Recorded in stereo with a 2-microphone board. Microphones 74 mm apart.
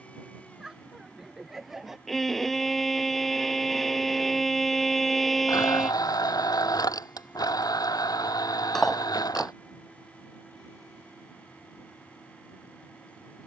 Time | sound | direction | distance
0.6 | laughter | 10° right (ahead or behind) | ?
2.1 | a violin | 5° left (ahead or behind) | ?
5.5 | a blender | 60° left (ahead or behind) | ?
8.8 | cutlery clinking | 5° left (ahead or behind) | ?